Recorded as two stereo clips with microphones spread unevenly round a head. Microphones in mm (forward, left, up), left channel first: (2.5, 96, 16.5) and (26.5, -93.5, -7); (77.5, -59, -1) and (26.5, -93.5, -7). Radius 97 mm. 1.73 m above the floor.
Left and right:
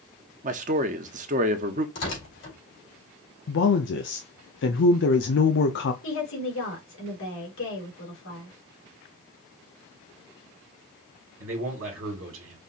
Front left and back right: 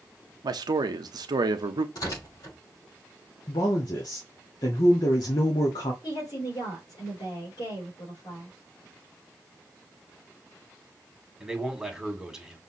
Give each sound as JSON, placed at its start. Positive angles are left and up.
{"t": 0.4, "sound": "a man speaking", "azimuth_deg": -140, "distance_m": 0.8}
{"t": 1.9, "sound": "tearing paper", "azimuth_deg": 75, "distance_m": 3.5}
{"t": 3.5, "sound": "a woman speaking", "azimuth_deg": 70, "distance_m": 0.7}
{"t": 6.0, "sound": "a woman speaking", "azimuth_deg": 80, "distance_m": 2.5}
{"t": 11.4, "sound": "a man speaking", "azimuth_deg": -60, "distance_m": 1.8}